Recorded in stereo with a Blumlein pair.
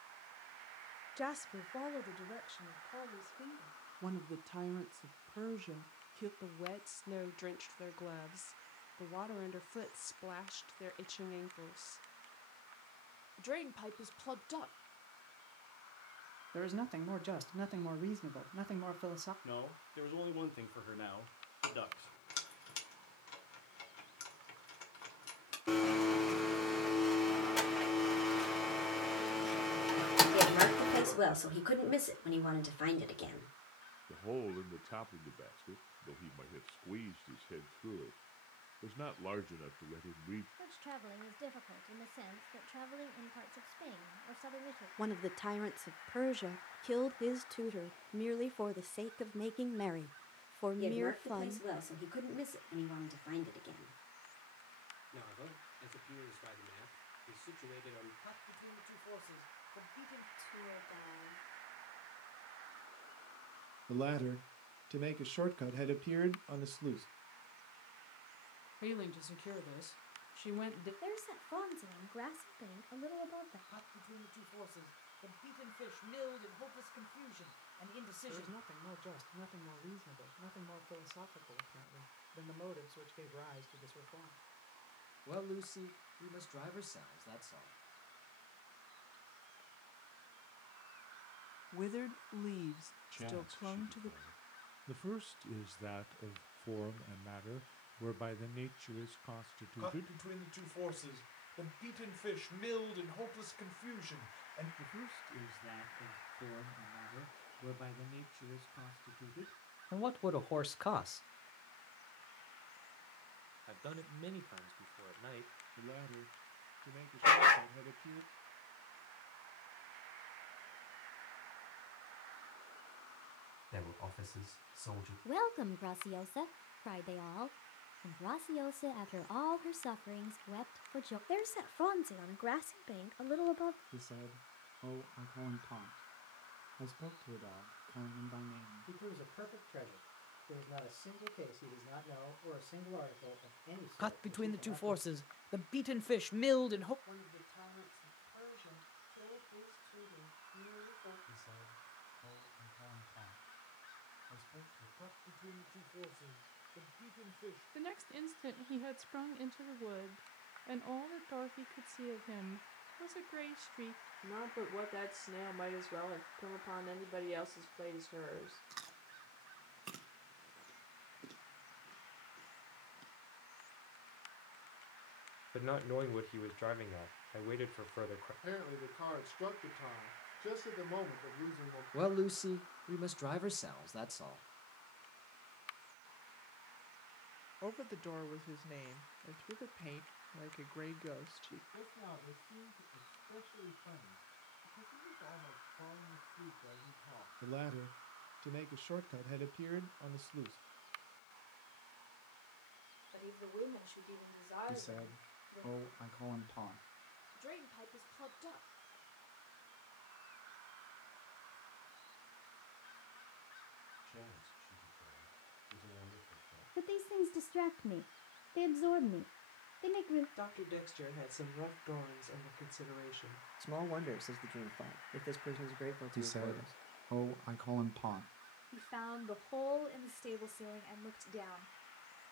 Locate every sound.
1.2 s a woman speaking: straight ahead, 0.5 m; by 3.7 s 30° left, 1.9 m
4.0 s a woman speaking: 30° right, 0.8 m
6.4 s a woman speaking: 30° left, 0.7 m
13.4 s a woman speaking: 30° left, 0.9 m
16.5 s a man speaking: 30° right, 1.3 m
19.4 s a man speaking: 60° left, 1.0 m
21.6 s keys jangling: 50° left, 2.5 m
25.7 s a blender: 5° left, 0.9 m
30.3 s a woman speaking: 55° left, 4 m
34.1 s a man speaking: 10° right, 0.6 m
40.6 s a woman speaking: 35° right, 1.2 m
45.0 s a woman speaking: 10° left, 0.6 m
50.8 s a woman speaking: 35° left, 3.5 m
55.1 s a man speaking: 35° left, 3 m
58.2 s a man speaking: 60° left, 1.6 m
60.4 s a woman speaking: 65° left, 2.5 m
63.9 s a man speaking: 35° right, 1.0 m
68.8 s a woman speaking: 45° left, 1.1 m
71.0 s a woman speaking: 15° left, 1.6 m
73.7 s a man speaking: 45° left, 2.5 m
78.3 s a man speaking: 10° right, 1.7 m
85.3 s a man speaking: 25° left, 1.7 m
91.7 s a woman speaking: 40° left, 0.6 m
93.1 s a man speaking: 5° right, 1.9 m
94.9 s a man speaking: 10° right, 0.6 m
99.8 s a man speaking: 20° left, 3 m
104.8 s a man speaking: 10° left, 2.5 m
109.9 s a man speaking: 25° left, 0.9 m
113.7 s a man speaking: 40° right, 0.8 m
115.8 s a man speaking: 50° right, 0.9 m
117.2 s a dog barking: 70° left, 5 m
123.7 s a man speaking: 30° left, 4.5 m
125.2 s a woman speaking: 40° left, 0.7 m
131.3 s a woman speaking: 45° left, 0.6 m
133.9 s a man speaking: 20° right, 1.0 m
138.9 s a man speaking: 50° left, 2.5 m
144.0 s a man speaking: 20° left, 0.6 m
147.1 s a woman speaking: 70° left, 4.5 m
151.3 s a man speaking: 20° left, 3 m
155.0 s a man speaking: 15° right, 1.6 m
157.8 s a woman speaking: 35° right, 0.8 m
164.2 s a woman speaking: 5° left, 2.0 m
168.7 s chewing: 25° right, 0.8 m
175.5 s a man speaking: 45° left, 1.1 m
178.4 s a man speaking: 40° left, 2.5 m
181.9 s a man speaking: 10° left, 1.3 m
187.6 s a woman speaking: 5° left, 0.8 m
191.7 s a man speaking: 65° left, 4 m
197.4 s a man speaking: 50° right, 0.6 m
203.1 s a woman speaking: 65° left, 2.5 m
204.7 s a man speaking: 35° left, 2.5 m
207.3 s a woman speaking: 40° left, 3.5 m
214.1 s a man speaking: 15° left, 3 m
216.8 s a woman speaking: 50° left, 0.5 m
220.4 s a woman speaking: 60° left, 3 m
223.6 s a man speaking: straight ahead, 1.2 m
226.2 s a man speaking: 40° right, 0.9 m
228.7 s a woman speaking: 10° left, 2 m